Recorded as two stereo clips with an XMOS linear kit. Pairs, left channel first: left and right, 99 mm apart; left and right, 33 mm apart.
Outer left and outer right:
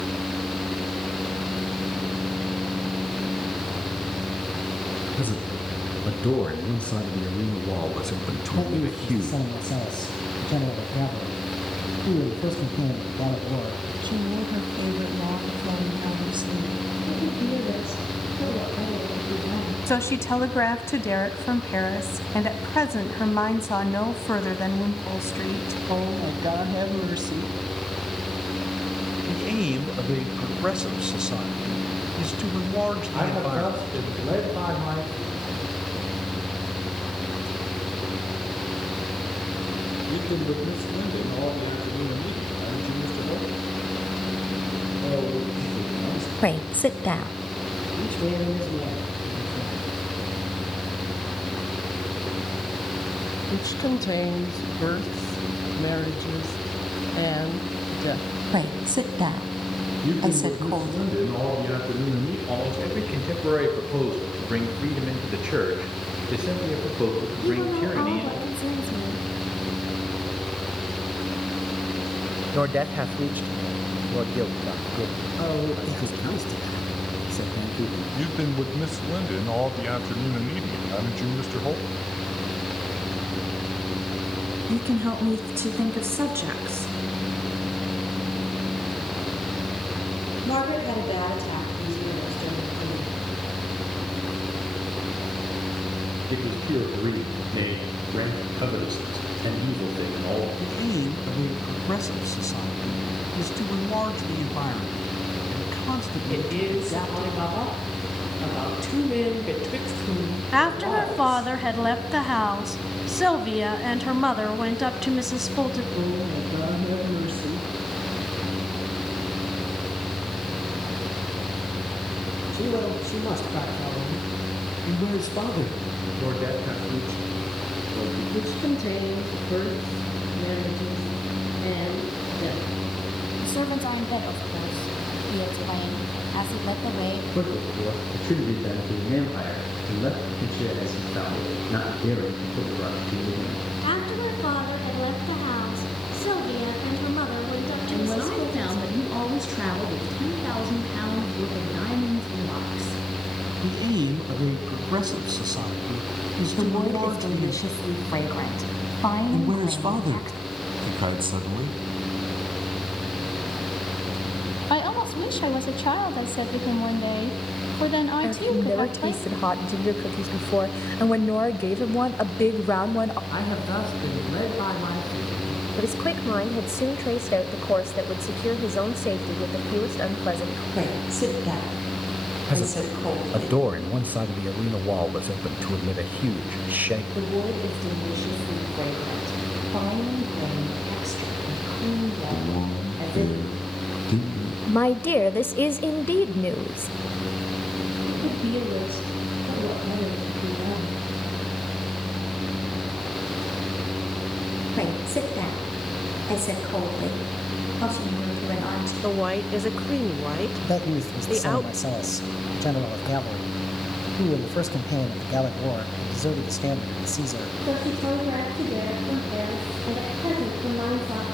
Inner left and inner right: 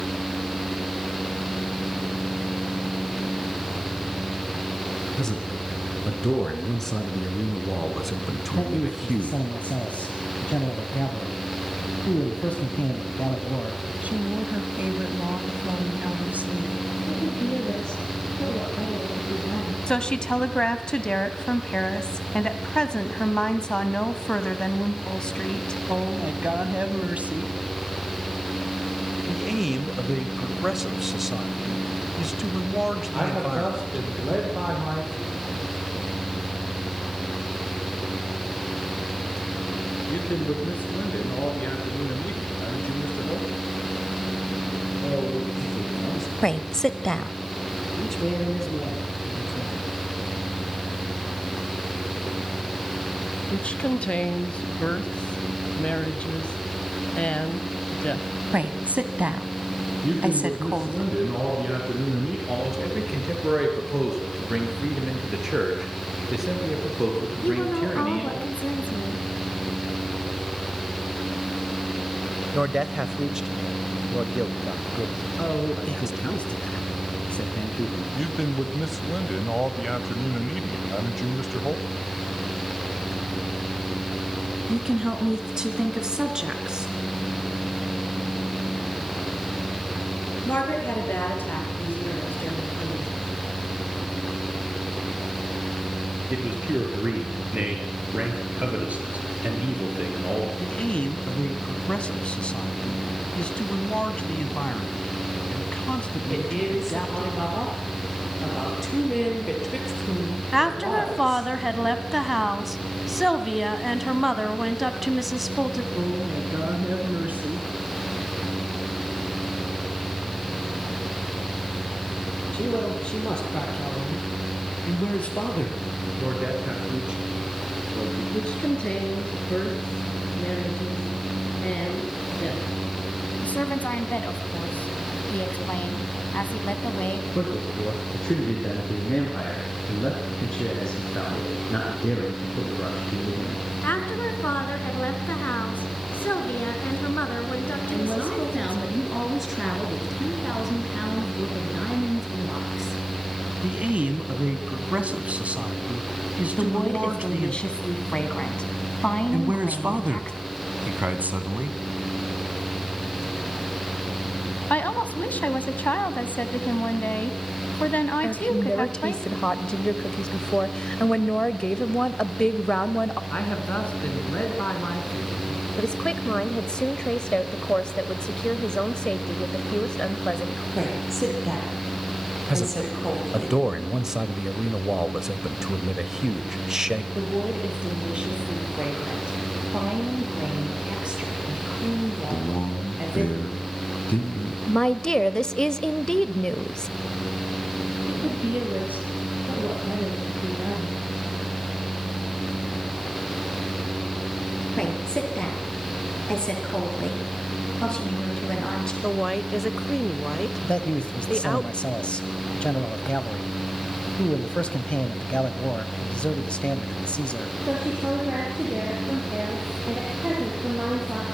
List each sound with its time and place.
5.2 s a man speaking: 20° left (ahead or behind), 4 m; by 9.4 s 10° right (ahead or behind), 2.5 m
8.5 s a man speaking: 50° left (ahead or behind), 2.0 m
14.0 s a woman speaking: 50° right (ahead or behind), 2 m
17.1 s a woman speaking: 25° left (ahead or behind), 6.5 m
19.9 s a woman speaking: 25° left (ahead or behind), 1.9 m
25.9 s a woman speaking: 45° right (ahead or behind), 1.9 m
29.3 s a man speaking: 10° right (ahead or behind), 1.4 m
33.1 s a man speaking: 15° right (ahead or behind), 9.5 m
40.1 s a man speaking: 70° left (ahead or behind), 5.5 m
45.0 s a man speaking: 5° left (ahead or behind), 7 m
46.4 s a woman speaking: 20° left (ahead or behind), 1.2 m
48.0 s a man speaking: 15° left (ahead or behind), 4 m
53.5 s a woman speaking: 40° left (ahead or behind), 1.6 m
58.5 s a woman speaking: 50° right (ahead or behind), 1.9 m
60.0 s a man speaking: 25° right (ahead or behind), 4.5 m
62.5 s a man speaking: 10° right (ahead or behind), 6 m
67.4 s a woman speaking: 50° left (ahead or behind), 3.5 m
72.5 s a man speaking: 15° right (ahead or behind), 1.0 m
75.4 s a man speaking: 40° left (ahead or behind), 2.5 m
78.2 s a man speaking: centre (ahead or behind), 1.2 m
84.7 s a woman speaking: 25° right (ahead or behind), 3.5 m
90.5 s a woman speaking: 75° left (ahead or behind), 7 m
96.3 s a man speaking: 45° right (ahead or behind), 5 m
100.6 s a man speaking: 35° left (ahead or behind), 2 m
106.3 s a woman speaking: 5° left (ahead or behind), 8 m
110.5 s a woman speaking: centre (ahead or behind), 2 m
115.9 s a woman speaking: 65° right (ahead or behind), 3.5 m
122.5 s a man speaking: 30° left (ahead or behind), 8.5 m
124.8 s a man speaking: 40° left (ahead or behind), 5.5 m
126.2 s a man speaking: 25° right (ahead or behind), 6 m
128.3 s a woman speaking: 35° left (ahead or behind), 5.5 m
133.4 s a woman speaking: 55° left (ahead or behind), 2 m
137.3 s a man speaking: 25° left (ahead or behind), 4.5 m
143.8 s a woman speaking: 70° left (ahead or behind), 3.5 m
147.9 s a woman speaking: 5° right (ahead or behind), 4.5 m
153.6 s a man speaking: 45° right (ahead or behind), 3 m
156.6 s a woman speaking: 35° left (ahead or behind), 3 m
159.3 s a man speaking: 60° right (ahead or behind), 2 m
164.7 s a woman speaking: 60° left (ahead or behind), 1.8 m
168.2 s a woman speaking: 25° left (ahead or behind), 1.2 m
173.3 s a man speaking: 45° left (ahead or behind), 3.5 m
175.8 s a woman speaking: 25° left (ahead or behind), 1.1 m
180.8 s a woman speaking: centre (ahead or behind), 9.5 m
182.5 s a man speaking: 15° right (ahead or behind), 1.4 m
187.2 s a woman speaking: 35° right (ahead or behind), 7 m
192.3 s a man speaking: 65° left (ahead or behind), 2.5 m
194.7 s a woman speaking: 20° left (ahead or behind), 0.9 m
198.1 s a woman speaking: 70° right (ahead or behind), 7 m
204.8 s a woman speaking: 25° left (ahead or behind), 7.5 m
209.0 s a woman speaking: centre (ahead or behind), 0.8 m
210.6 s a man speaking: 35° left (ahead or behind), 1.6 m
217.6 s a woman speaking: 40° right (ahead or behind), 6.5 m